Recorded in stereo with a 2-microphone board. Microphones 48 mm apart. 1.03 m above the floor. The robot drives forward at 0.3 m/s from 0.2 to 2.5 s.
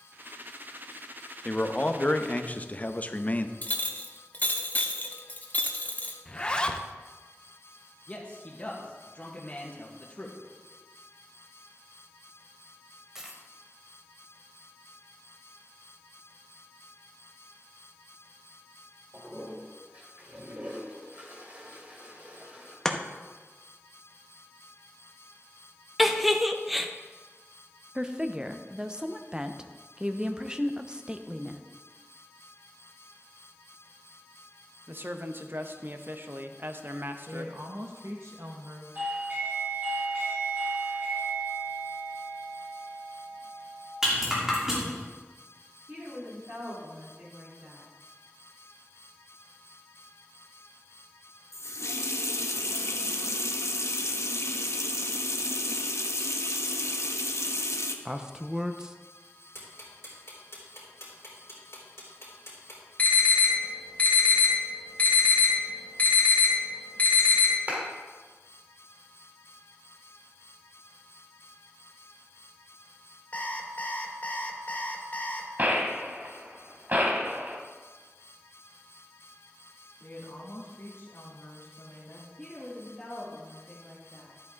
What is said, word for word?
They were all very anxious to have us remain. Yes, he does. A drunken man tells the truth. Her figure, though somewhat bent, gave the impression of stateliness. The servants addressed me officially as their master. They almost reached Elmhurst. Peter was infallible in a thing like that. Afterwards, they had almost reached Elmhurst when they met. Peter was infallible in a thing like that.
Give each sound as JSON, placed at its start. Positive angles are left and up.
{"t": 1.4, "sound": "a man speaking", "side_deg": 20, "distance_m": 0.9}
{"t": 3.6, "sound": "a clink", "side_deg": 35, "distance_m": 1.0}
{"t": 6.2, "sound": "a zipper", "side_deg": 20, "distance_m": 0.6}
{"t": 8.1, "sound": "a man speaking", "side_deg": 25, "distance_m": 1.4}
{"t": 13.2, "sound": "a dropped coin", "side_deg": -10, "distance_m": 1.1}
{"t": 19.1, "sound": "a toilet flushing", "side_deg": -30, "distance_m": 1.9}
{"t": 22.9, "sound": "chopping", "side_deg": 10, "distance_m": 0.8}
{"t": 26.0, "sound": "a giggle", "side_deg": 0, "distance_m": 0.6}
{"t": 27.9, "sound": "a woman speaking", "side_deg": -15, "distance_m": 0.7}
{"t": 34.9, "sound": "a man speaking", "side_deg": -50, "distance_m": 0.8}
{"t": 37.3, "sound": "a woman speaking", "side_deg": -70, "distance_m": 1.0}
{"t": 39.0, "sound": "a doorbell", "side_deg": -35, "distance_m": 5.5}
{"t": 44.0, "sound": "a rattle", "side_deg": -10, "distance_m": 3.0}
{"t": 45.9, "sound": "a woman speaking", "side_deg": -40, "distance_m": 3.5}
{"t": 51.5, "sound": "a running tap", "side_deg": 75, "distance_m": 0.8}
{"t": 58.0, "sound": "a man speaking", "side_deg": -15, "distance_m": 0.7}
{"t": 59.5, "sound": "ticking", "side_deg": 60, "distance_m": 3.5}
{"t": 63.0, "sound": "an alarm", "side_deg": 30, "distance_m": 3.0}
{"t": 67.7, "sound": "a clap", "side_deg": -35, "distance_m": 3.5}
{"t": 73.3, "sound": "an alarm clock", "side_deg": 30, "distance_m": 2.0}
{"t": 75.6, "sound": "a gunshot", "side_deg": -40, "distance_m": 1.2}
{"t": 80.0, "sound": "a woman speaking", "side_deg": 55, "distance_m": 2.5}
{"t": 82.4, "sound": "a woman speaking", "side_deg": 5, "distance_m": 1.5}